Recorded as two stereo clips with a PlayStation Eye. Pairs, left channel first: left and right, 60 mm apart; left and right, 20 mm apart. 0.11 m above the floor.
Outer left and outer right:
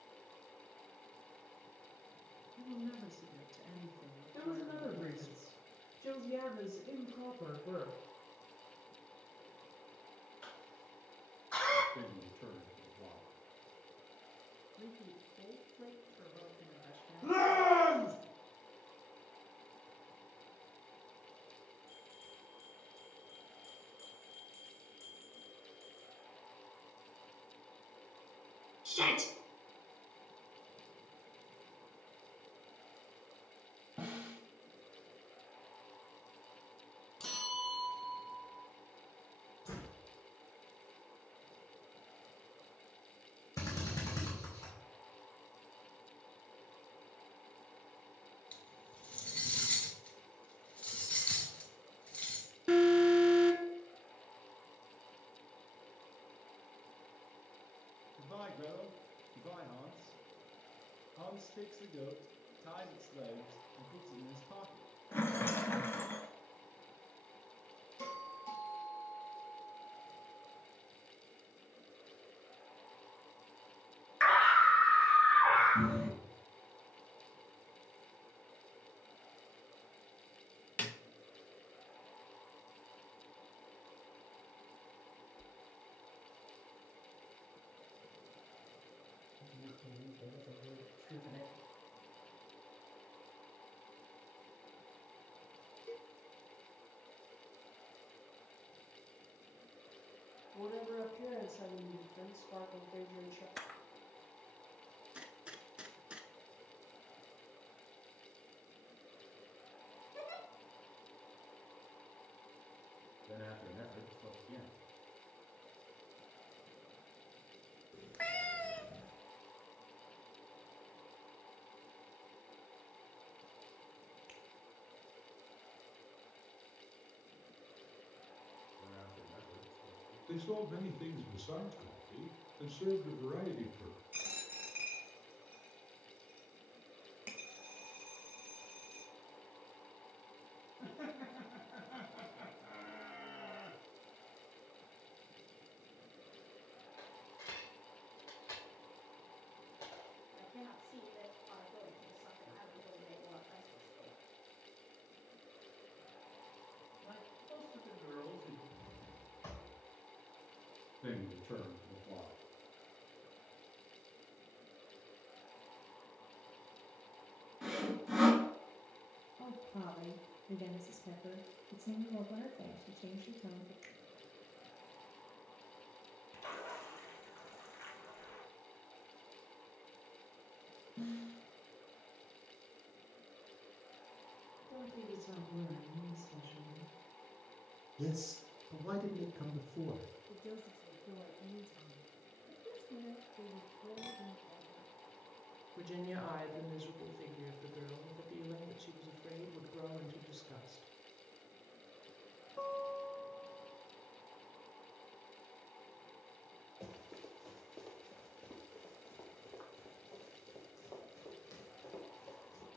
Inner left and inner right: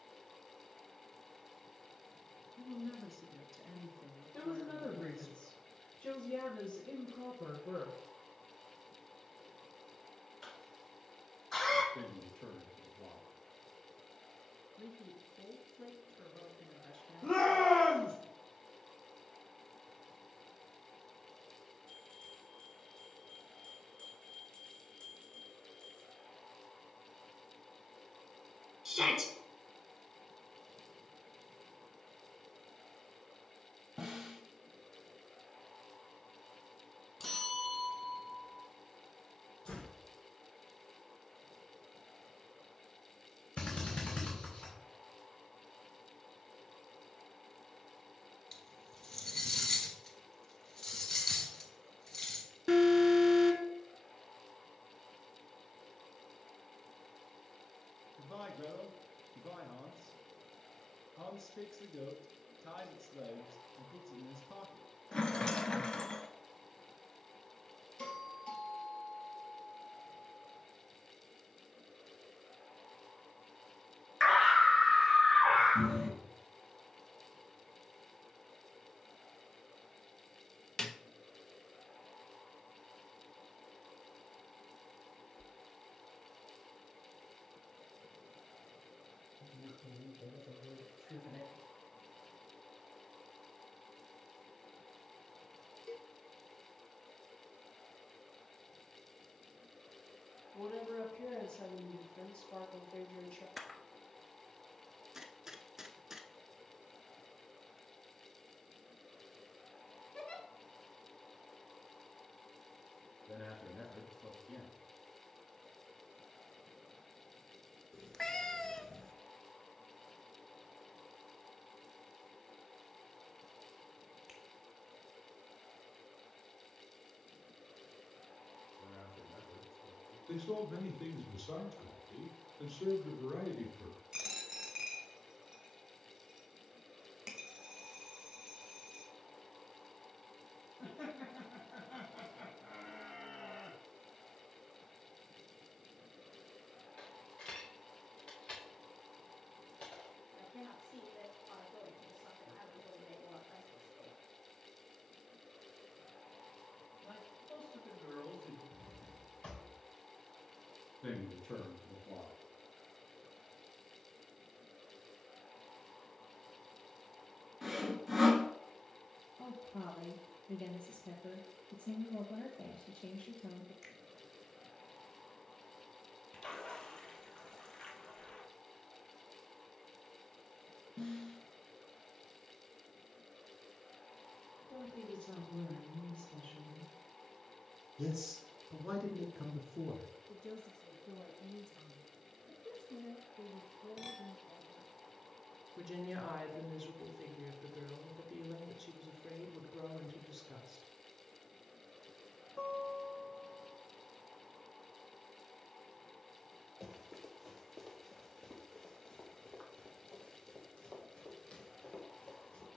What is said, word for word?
You will never submit to anything. There was another grievance. Josiana's improper birth. Then you return to the flower. Repeat full plate turbo in a vegetable. Land! Shit! Goodbye, Gretel. Goodbye, Hans. Hans takes the goat, ties its legs, and puts it in his pocket. Not believe there was a word of truth in it. Whatever appearance have any different? Sparkle, Phaedra, and Chuck. Then after an effort, spoke again. They sold many things besides coffee and served a variety of purposes. I cannot see that our going to the Suffet Island would have made more pleasant escape. Like most of the girls who... Then you return to the fly. Oh, Polly, began Missus Pepper, fixing the look on her face. She changed her tone. Dorothy was not wearing any special. Yes, but why didn't it come before? The dosage will pour at any time. At this minute, it will pour whenever. Virginia eyed the miserable figure of the girl with a feeling that she was afraid would grow into disgust.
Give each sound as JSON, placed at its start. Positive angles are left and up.
{"t": 2.6, "sound": "a woman speaking", "side_deg": 0, "distance_m": 1.2}
{"t": 4.3, "sound": "a woman speaking", "side_deg": 65, "distance_m": 2.5}
{"t": 10.4, "sound": "a cough", "side_deg": 20, "distance_m": 1.5}
{"t": 11.9, "sound": "a man speaking", "side_deg": 40, "distance_m": 2.0}
{"t": 14.8, "sound": "a woman speaking", "side_deg": 30, "distance_m": 1.5}
{"t": 17.2, "sound": "a shout", "side_deg": 40, "distance_m": 3.5}
{"t": 21.9, "sound": "a bell", "side_deg": 55, "distance_m": 4.0}
{"t": 28.9, "sound": "a shout", "side_deg": -10, "distance_m": 1.5}
{"t": 34.0, "sound": "a snare drum", "side_deg": -30, "distance_m": 1.3}
{"t": 37.2, "sound": "a bell", "side_deg": 10, "distance_m": 0.8}
{"t": 39.6, "sound": "a door slam", "side_deg": 65, "distance_m": 3.0}
{"t": 43.6, "sound": "a drill", "side_deg": 70, "distance_m": 3.5}
{"t": 48.5, "sound": "cutlery clinking", "side_deg": 25, "distance_m": 1.1}
{"t": 52.7, "sound": "an alarm", "side_deg": -15, "distance_m": 0.8}
{"t": 58.2, "sound": "a man speaking", "side_deg": 15, "distance_m": 1.1}
{"t": 65.1, "sound": "a rattle", "side_deg": 40, "distance_m": 0.7}
{"t": 68.0, "sound": "a doorbell", "side_deg": 55, "distance_m": 3.0}
{"t": 74.2, "sound": "a scream", "side_deg": 15, "distance_m": 1.9}
{"t": 80.8, "sound": "a snare drum", "side_deg": 30, "distance_m": 0.7}
{"t": 85.4, "sound": "a whoosh", "side_deg": -60, "distance_m": 0.5}
{"t": 89.4, "sound": "a woman speaking", "side_deg": -5, "distance_m": 2.0}
{"t": 95.9, "sound": "a cowbell", "side_deg": 35, "distance_m": 0.8}
{"t": 100.5, "sound": "a woman speaking", "side_deg": 55, "distance_m": 2.5}
{"t": 103.6, "sound": "a camera shutter", "side_deg": 10, "distance_m": 1.0}
{"t": 105.1, "sound": "a gunshot", "side_deg": -20, "distance_m": 0.8}
{"t": 110.2, "sound": "a giggle", "side_deg": 50, "distance_m": 1.2}
{"t": 113.3, "sound": "a man speaking", "side_deg": 20, "distance_m": 1.4}
{"t": 117.9, "sound": "a cat meowing", "side_deg": 25, "distance_m": 0.5}
{"t": 124.3, "sound": "a finger snap", "side_deg": -15, "distance_m": 1.6}
{"t": 128.8, "sound": "a man speaking", "side_deg": 10, "distance_m": 1.8}
{"t": 130.3, "sound": "a man speaking", "side_deg": 0, "distance_m": 1.8}
{"t": 134.1, "sound": "a dropped coin", "side_deg": -35, "distance_m": 1.1}
{"t": 140.8, "sound": "laughter", "side_deg": 40, "distance_m": 3.5}
{"t": 147.0, "sound": "a dropped coin", "side_deg": 60, "distance_m": 2.5}
{"t": 150.3, "sound": "a woman speaking", "side_deg": -5, "distance_m": 1.9}
{"t": 157.0, "sound": "a man speaking", "side_deg": 70, "distance_m": 3.5}
{"t": 158.7, "sound": "a drawer", "side_deg": 55, "distance_m": 4.0}
{"t": 161.0, "sound": "a man speaking", "side_deg": 30, "distance_m": 1.6}
{"t": 167.6, "sound": "sawing", "side_deg": -5, "distance_m": 0.9}
{"t": 169.4, "sound": "a woman speaking", "side_deg": 65, "distance_m": 2.5}
{"t": 173.8, "sound": "a finger snap", "side_deg": 5, "distance_m": 1.5}
{"t": 176.3, "sound": "a splash", "side_deg": 45, "distance_m": 1.5}
{"t": 181.0, "sound": "a snare drum", "side_deg": 30, "distance_m": 1.6}
{"t": 184.7, "sound": "a woman speaking", "side_deg": 65, "distance_m": 4.0}
{"t": 188.0, "sound": "a man speaking", "side_deg": -5, "distance_m": 1.1}
{"t": 190.3, "sound": "a woman speaking", "side_deg": 35, "distance_m": 1.6}
{"t": 194.0, "sound": "a clink", "side_deg": -20, "distance_m": 1.6}
{"t": 195.8, "sound": "a woman speaking", "side_deg": -5, "distance_m": 1.4}
{"t": 202.6, "sound": "a guitar", "side_deg": 20, "distance_m": 2.5}
{"t": 206.8, "sound": "running footsteps", "side_deg": -10, "distance_m": 1.8}